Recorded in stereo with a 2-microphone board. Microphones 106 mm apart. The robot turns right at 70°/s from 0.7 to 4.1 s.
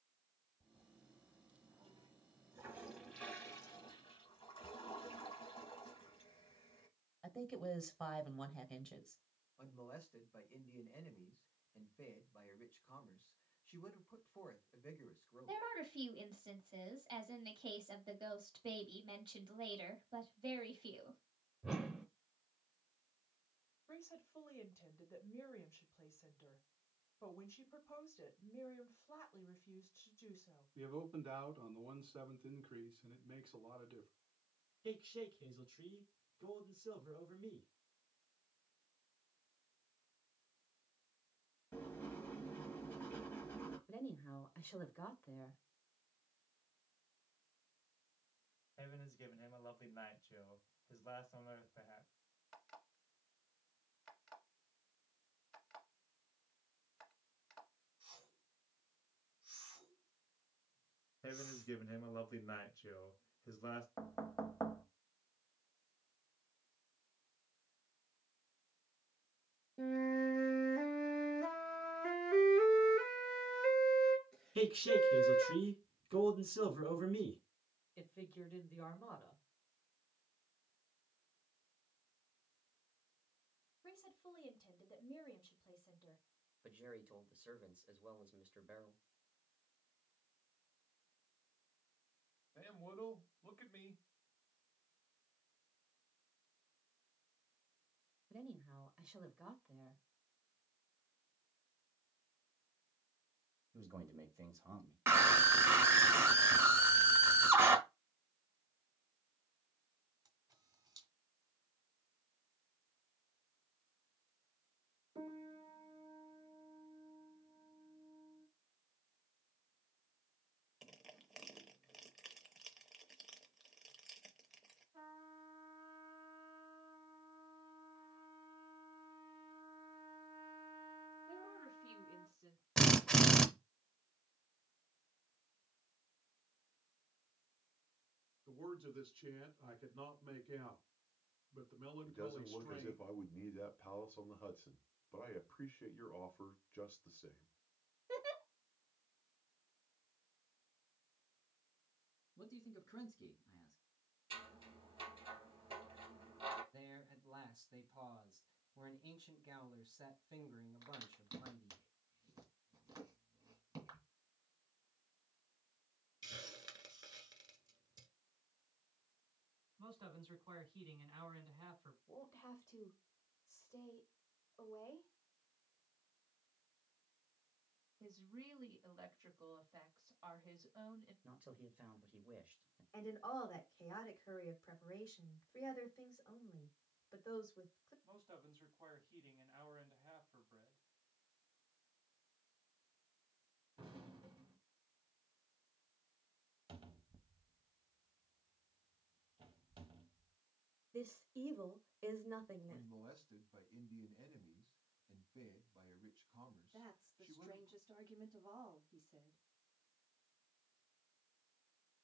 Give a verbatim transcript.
I think it was five and one half inches. Unmolested by Indian enemies and fed by a rich commerce, she would have put forth a vigorous There growth. are a few instances, as in the case of the ghost baby mentioned later, but very few. Grace had fully intended that Miriam should play Cinder, but when she proposed it, Miriam flatly refused to do so. We have opened out on the one-seventh increase, and it makes a lot of difference. Shake, shake, hazel tree, gold and silver over me. But anyhow, I shall have got there. Heaven has given him a lovely night, Joe. His last on earth, perhaps. Heaven has given him a lovely night, Joe. His last... Shake, shake, hazel tree, gold and silver over me. It figured in the Armada. Grace had fully intended that Miriam should play Cinder, but Jerry told the servants as well as Mister Barrel. Ma'am Woodall, look at me. But anyhow, I shall have got there. He was going to make things haunt me. There are a few instances. The words of this chant I could not make out, but the melancholy It doesn't look strain... as if I would need that palace on the Hudson, but I appreciate your offer just the same. What do you think of Kerensky? I asked. There at last they paused, where an ancient Gowler sat fingering a bunch of brandy. Most ovens require heating an hour and a half for... Won't have to stay away? His really electrical effects are his own... Not till he had found what he wished. And in all that chaotic hurry of preparation, three other things only, but those with... Most ovens require heating an hour and a half for bread. This evil is nothingness. Unmolested by Indian enemies and fed by a rich commerce. That's the strangest argument of all, he said.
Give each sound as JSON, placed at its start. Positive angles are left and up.
{"t": 0.6, "sound": "a toilet flushing", "azimuth_deg": -165, "distance_m": 0.8}
{"t": 7.2, "sound": "a woman speaking", "side_deg": 5, "distance_m": 1.0}
{"t": 9.6, "sound": "a man speaking", "side_deg": 15, "distance_m": 1.2}
{"t": 15.5, "sound": "a woman speaking", "side_deg": -50, "distance_m": 1.7}
{"t": 21.6, "sound": "a whoosh", "side_deg": -5, "distance_m": 0.8}
{"t": 23.9, "sound": "a woman speaking", "side_deg": 25, "distance_m": 1.4}
{"t": 30.8, "sound": "a man speaking", "side_deg": -60, "distance_m": 2.0}
{"t": 34.8, "sound": "a man speaking", "side_deg": -55, "distance_m": 2.0}
{"t": 41.7, "sound": "writing", "side_deg": 20, "distance_m": 1.1}
{"t": 43.9, "sound": "a woman speaking", "side_deg": 20, "distance_m": 0.9}
{"t": 48.8, "sound": "a man speaking", "side_deg": 30, "distance_m": 1.5}
{"t": 52.5, "sound": "an alarm clock", "side_deg": 5, "distance_m": 1.5}
{"t": 58.0, "sound": "a whoosh", "side_deg": -60, "distance_m": 2.0}
{"t": 61.2, "sound": "a man speaking", "side_deg": 35, "distance_m": 1.4}
{"t": 64.0, "sound": "knocking", "side_deg": 30, "distance_m": 1.1}
{"t": 69.8, "sound": "a flute", "side_deg": 5, "distance_m": 0.8}
{"t": 74.5, "sound": "a man speaking", "side_deg": -65, "distance_m": 2.5}
{"t": 78.0, "sound": "a man speaking", "side_deg": 20, "distance_m": 1.3}
{"t": 83.8, "sound": "a woman speaking", "side_deg": 40, "distance_m": 1.1}
{"t": 86.6, "sound": "a man speaking", "side_deg": -15, "distance_m": 0.9}
{"t": 92.5, "sound": "a man speaking", "side_deg": 20, "distance_m": 1.4}
{"t": 98.3, "sound": "a woman speaking", "side_deg": -10, "distance_m": 1.1}
{"t": 103.7, "sound": "a man speaking", "side_deg": -30, "distance_m": 1.1}
{"t": 105.1, "sound": "a scream", "side_deg": -25, "distance_m": 0.9}
{"t": 110.2, "sound": "a camera shutter", "side_deg": -40, "distance_m": 1.1}
{"t": 115.2, "sound": "a piano", "side_deg": -65, "distance_m": 0.8}
{"t": 120.8, "sound": "crushing", "side_deg": 0, "distance_m": 0.7}
{"t": 124.9, "sound": "a trumpet", "side_deg": -45, "distance_m": 2.0}
{"t": 131.3, "sound": "a woman speaking", "side_deg": -45, "distance_m": 2.5}
{"t": 132.8, "sound": "a drill", "side_deg": 5, "distance_m": 0.5}
{"t": 138.5, "sound": "a man speaking", "side_deg": -65, "distance_m": 2.5}
{"t": 142.1, "sound": "a man speaking", "side_deg": 15, "distance_m": 1.0}
{"t": 148.1, "sound": "a giggle", "side_deg": -40, "distance_m": 1.1}
{"t": 152.4, "sound": "a man speaking", "side_deg": 35, "distance_m": 1.3}
{"t": 154.3, "sound": "scissors", "side_deg": -65, "distance_m": 1.9}
{"t": 156.7, "sound": "a man speaking", "side_deg": -45, "distance_m": 1.6}
{"t": 160.8, "sound": "a crack", "side_deg": -40, "distance_m": 2.0}
{"t": 166.2, "sound": "a hiss", "side_deg": -45, "distance_m": 0.9}
{"t": 169.8, "sound": "a man speaking", "side_deg": -55, "distance_m": 2.5}
{"t": 172.1, "sound": "a woman speaking", "side_deg": 30, "distance_m": 1.2}
{"t": 178.0, "sound": "a woman speaking", "side_deg": -40, "distance_m": 1.6}
{"t": 181.2, "sound": "a man speaking", "side_deg": -15, "distance_m": 0.9}
{"t": 182.9, "sound": "a woman speaking", "side_deg": 30, "distance_m": 1.6}
{"t": 188.0, "sound": "a man speaking", "side_deg": -45, "distance_m": 2.5}
{"t": 193.8, "sound": "an explosion", "side_deg": -55, "distance_m": 2.0}
{"t": 196.7, "sound": "a cupboard door", "side_deg": -65, "distance_m": 0.6}
{"t": 200.9, "sound": "a woman speaking", "side_deg": -25, "distance_m": 0.9}
{"t": 202.7, "sound": "a man speaking", "side_deg": -50, "distance_m": 1.4}
{"t": 206.7, "sound": "a woman speaking", "side_deg": -40, "distance_m": 2.0}